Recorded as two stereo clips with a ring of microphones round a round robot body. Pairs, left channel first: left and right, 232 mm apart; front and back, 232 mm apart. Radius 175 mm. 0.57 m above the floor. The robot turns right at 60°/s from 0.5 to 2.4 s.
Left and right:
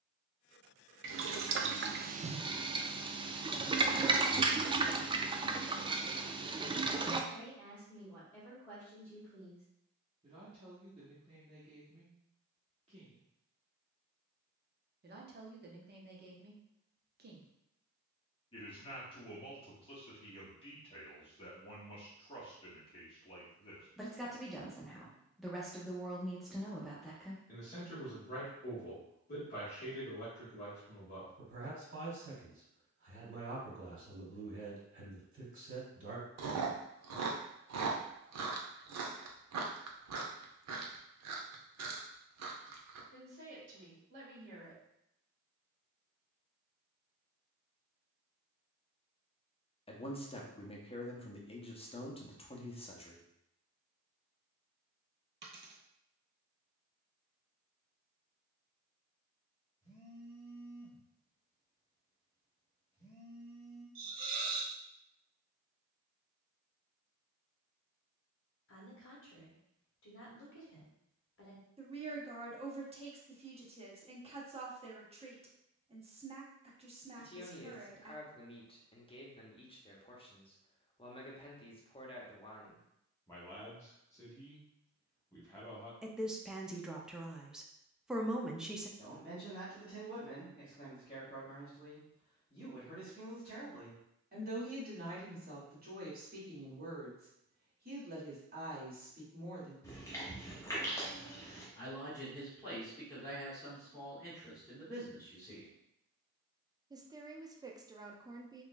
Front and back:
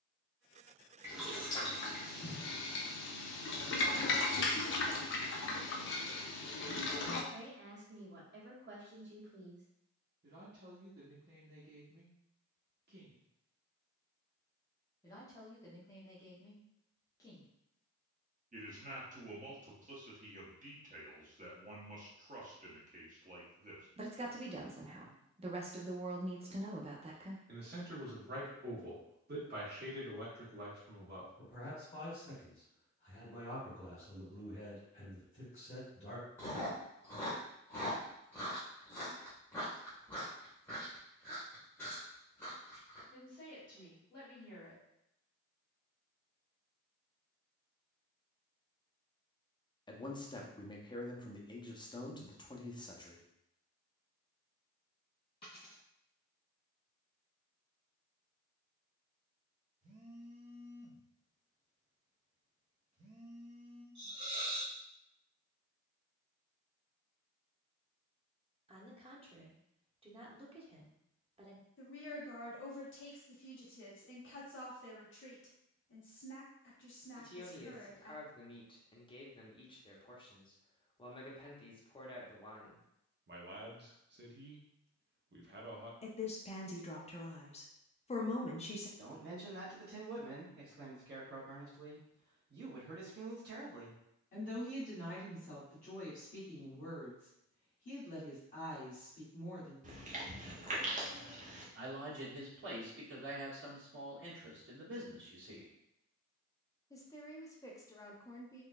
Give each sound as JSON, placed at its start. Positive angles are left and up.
{"t": 1.0, "sound": "boiling", "azimuth_deg": -100, "distance_m": 0.5}
{"t": 7.3, "sound": "a woman speaking", "azimuth_deg": 170, "distance_m": 1.5}
{"t": 10.2, "sound": "a woman speaking", "azimuth_deg": -150, "distance_m": 0.9}
{"t": 15.0, "sound": "a woman speaking", "azimuth_deg": -70, "distance_m": 1.0}
{"t": 18.5, "sound": "a man speaking", "azimuth_deg": 145, "distance_m": 1.3}
{"t": 24.0, "sound": "a woman speaking", "azimuth_deg": 180, "distance_m": 0.6}
{"t": 27.5, "sound": "a man speaking", "azimuth_deg": 140, "distance_m": 1.4}
{"t": 31.4, "sound": "a man speaking", "azimuth_deg": -65, "distance_m": 2.0}
{"t": 36.4, "sound": "chewing", "azimuth_deg": -85, "distance_m": 0.6}
{"t": 43.1, "sound": "a woman speaking", "azimuth_deg": -65, "distance_m": 1.8}
{"t": 49.9, "sound": "a man speaking", "azimuth_deg": 50, "distance_m": 0.8}
{"t": 55.4, "sound": "a dropped coin", "azimuth_deg": -70, "distance_m": 0.7}
{"t": 59.8, "sound": "a phone buzzing", "azimuth_deg": 155, "distance_m": 1.2}
{"t": 64.0, "sound": "a hiss", "azimuth_deg": -125, "distance_m": 0.6}
{"t": 68.7, "sound": "a woman speaking", "azimuth_deg": 115, "distance_m": 1.3}
{"t": 71.8, "sound": "a woman speaking", "azimuth_deg": -25, "distance_m": 1.3}
{"t": 77.2, "sound": "a man speaking", "azimuth_deg": 45, "distance_m": 1.1}
{"t": 83.3, "sound": "a man speaking", "azimuth_deg": 165, "distance_m": 1.0}
{"t": 86.0, "sound": "a woman speaking", "azimuth_deg": -5, "distance_m": 0.6}
{"t": 89.0, "sound": "a man speaking", "azimuth_deg": 155, "distance_m": 1.3}
{"t": 94.3, "sound": "a woman speaking", "azimuth_deg": -50, "distance_m": 2.0}
{"t": 99.8, "sound": "chewing", "azimuth_deg": 160, "distance_m": 1.0}
{"t": 101.8, "sound": "a man speaking", "azimuth_deg": 165, "distance_m": 1.8}
{"t": 106.9, "sound": "a woman speaking", "azimuth_deg": -50, "distance_m": 0.6}